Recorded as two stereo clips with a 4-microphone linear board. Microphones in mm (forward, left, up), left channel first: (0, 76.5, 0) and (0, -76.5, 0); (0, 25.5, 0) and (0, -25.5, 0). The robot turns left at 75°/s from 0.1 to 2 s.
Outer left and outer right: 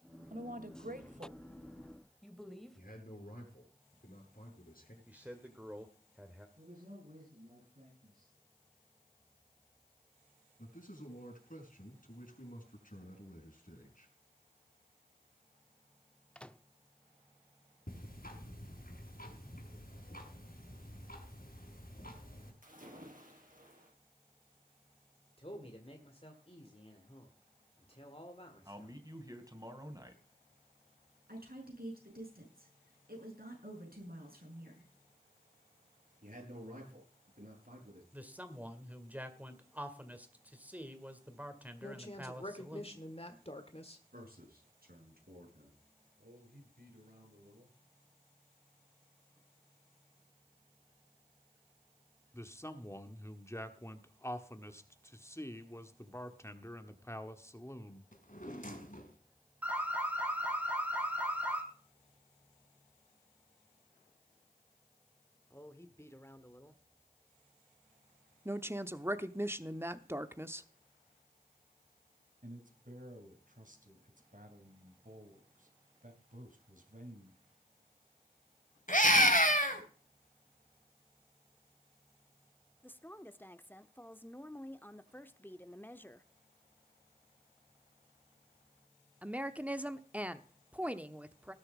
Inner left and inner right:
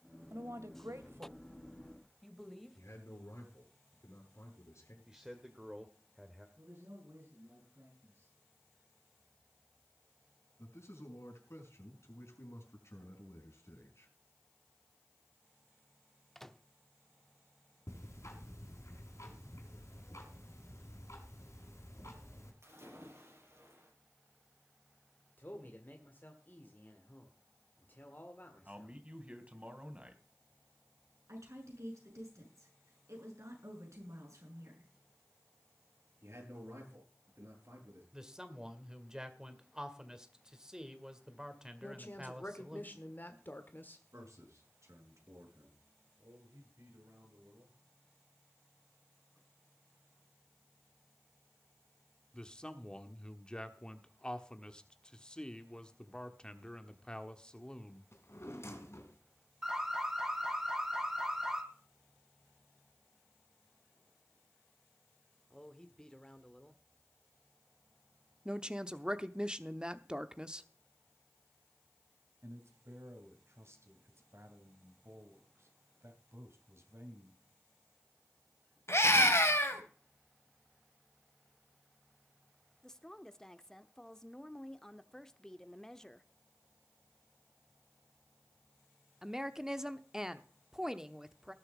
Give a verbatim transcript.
I don't want it grateful. You believe? He had no rifle. Could not fight with his hand. He said the girl had had... Well, there's no wisdom like frankness. But this is a large question to which we must return at a later stage. Told me to make myself easy and at home, and tell all about myself. I'll meet you here tomorrow night. I tried to gauge the distance. It was not over two miles from here. He had no rifle. He could not fight with it. The someone whom Jack went oftenest to see was the bartender no in the palace saloon. No chance of recognition in that darkness. Ursus turned toward him. Oh, he beat around a little. The someone whom Jack went oftenest to see was the bartender in the palace saloon. Oh, he beat around a little. No chance of recognition in that darkness. And its bearer it trusted, its battering bulwarks. That boast was vain. The strongest accent falls normally on the first beat in the measure. Americanism and pointing with... Pr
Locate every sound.
0.3 s a woman speaking: 50° right (ahead or behind), 1.8 m; by 2.8 s centre (ahead or behind), 1.8 m
2.8 s a man speaking: 70° left (ahead or behind), 6 m
5.1 s a man speaking: 10° right (ahead or behind), 1.3 m
6.6 s a man speaking: 55° right (ahead or behind), 6.5 m
10.6 s a man speaking: 65° left (ahead or behind), 5.5 m
16.4 s a microwave: 5° left (ahead or behind), 0.6 m
17.9 s ticking: 75° left (ahead or behind), 5 m
22.6 s a splash: 65° right (ahead or behind), 5.5 m
25.4 s a man speaking: 40° left (ahead or behind), 1.9 m
28.6 s a man speaking: 25° right (ahead or behind), 3 m
31.3 s a woman speaking: 80° right, 7 m
36.2 s a man speaking: 65° right (ahead or behind), 9.5 m
38.1 s a man speaking: 10° right (ahead or behind), 2 m
41.8 s a woman speaking: 40° left (ahead or behind), 1.5 m
44.1 s a man speaking: 80° right, 6.5 m
46.2 s a man speaking: 85° right, 9.5 m
52.3 s a man speaking: 20° left (ahead or behind), 1.3 m
58.1 s a drawer: 60° left (ahead or behind), 2 m
59.6 s an alarm: 10° right (ahead or behind), 3 m
65.5 s a man speaking: 15° left (ahead or behind), 1.6 m
68.5 s a woman speaking: 15° right (ahead or behind), 0.8 m
72.4 s a man speaking: 60° right (ahead or behind), 3 m
78.9 s a scream: 60° left (ahead or behind), 3.5 m
82.8 s a woman speaking: 10° left (ahead or behind), 0.8 m
89.2 s a woman speaking: 10° right (ahead or behind), 0.8 m